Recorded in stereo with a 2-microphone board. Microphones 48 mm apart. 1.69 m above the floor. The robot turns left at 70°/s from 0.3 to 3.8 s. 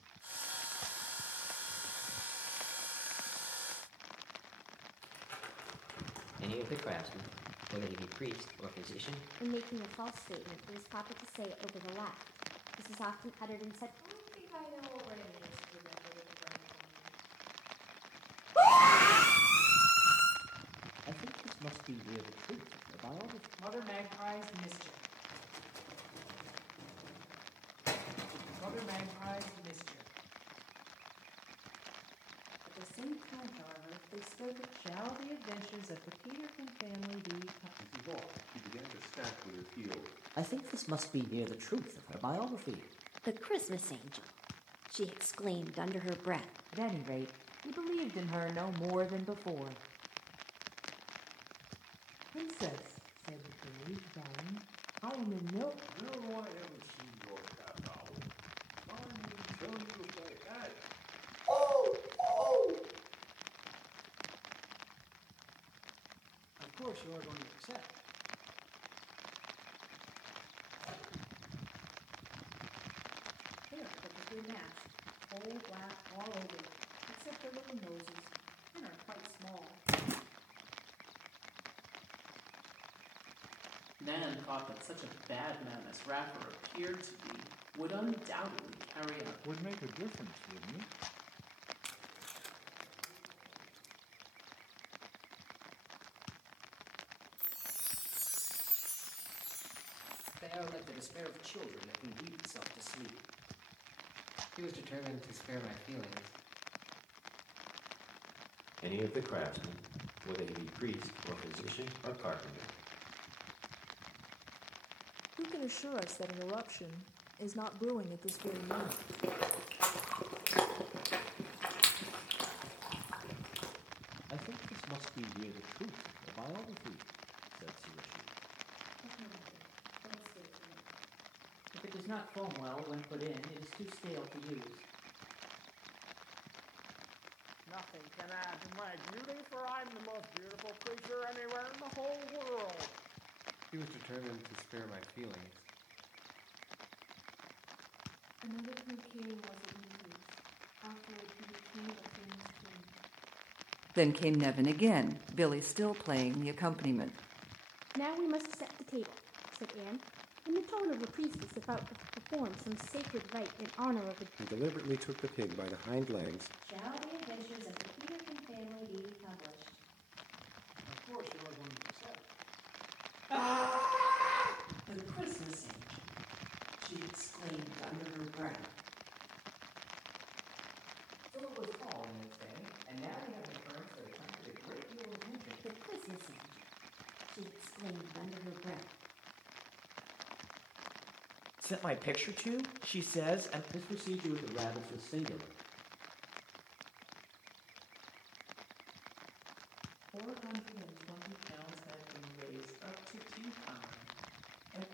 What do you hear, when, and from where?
5.0 s crumpling: 50° left (ahead or behind), 3.5 m
6.4 s a man speaking: 20° left (ahead or behind), 1.7 m
9.4 s a woman speaking: 85° left, 0.7 m
14.0 s a woman speaking: 20° right (ahead or behind), 6.5 m
18.6 s a scream: 65° left (ahead or behind), 1.4 m
21.1 s a man speaking: 40° right (ahead or behind), 1.1 m
23.6 s a woman speaking: 15° right (ahead or behind), 6 m
25.3 s a rattle: 70° left (ahead or behind), 1.3 m
28.6 s a woman speaking: 30° right (ahead or behind), 3 m
32.7 s a woman speaking: 80° left, 3.5 m
34.7 s a woman speaking: 80° left, 1.2 m
37.8 s a man speaking: 5° left (ahead or behind), 2.5 m
40.4 s a man speaking: 75° right (ahead or behind), 1.1 m
43.2 s a woman speaking: 20° left (ahead or behind), 0.8 m
46.7 s a woman speaking: 85° right, 0.8 m
52.3 s a woman speaking: 55° left (ahead or behind), 1.4 m
55.8 s a man speaking: 85° right, 3 m
61.5 s a bird: 20° right (ahead or behind), 3 m
66.6 s a man speaking: 5° left (ahead or behind), 1.5 m
70.8 s a microwave: 30° left (ahead or behind), 6 m
73.7 s a woman speaking: 45° left (ahead or behind), 3 m
79.9 s a splash: 55° right (ahead or behind), 0.6 m
84.0 s a woman speaking: 70° right (ahead or behind), 3.5 m
89.4 s a man speaking: 10° left (ahead or behind), 1.3 m
91.8 s tape being pulled: 5° left (ahead or behind), 0.7 m
97.4 s a chime: 5° right (ahead or behind), 2.5 m
100.4 s a man speaking: centre (ahead or behind), 3 m
104.6 s a man speaking: centre (ahead or behind), 3 m
108.8 s a man speaking: 60° left (ahead or behind), 2.5 m
115.4 s a woman speaking: 90° left, 0.7 m
118.3 s chewing: 30° left (ahead or behind), 1.8 m
124.3 s a man speaking: 15° left (ahead or behind), 1.1 m
129.0 s a woman speaking: 30° right (ahead or behind), 4 m
131.7 s a man speaking: 5° left (ahead or behind), 1.8 m
137.7 s a woman speaking: 50° left (ahead or behind), 1.0 m
143.7 s a man speaking: 45° right (ahead or behind), 1.4 m
148.4 s a woman speaking: 35° left (ahead or behind), 3 m
154.0 s a woman speaking: 35° right (ahead or behind), 0.6 m
157.9 s a woman speaking: 65° right (ahead or behind), 0.6 m
164.4 s a man speaking: 60° right (ahead or behind), 0.7 m
166.6 s a woman speaking: 45° right (ahead or behind), 4 m
170.9 s a man speaking: 20° right (ahead or behind), 4.5 m
173.3 s a scream: 20° right (ahead or behind), 2 m
174.9 s a woman speaking: 20° right (ahead or behind), 9.5 m
181.3 s a man speaking: 30° right (ahead or behind), 7 m
185.6 s a woman speaking: 25° right (ahead or behind), 1.6 m
191.6 s a man speaking: 30° left (ahead or behind), 1.4 m
193.7 s a man speaking: centre (ahead or behind), 1.9 m
200.1 s a woman speaking: 5° left (ahead or behind), 8 m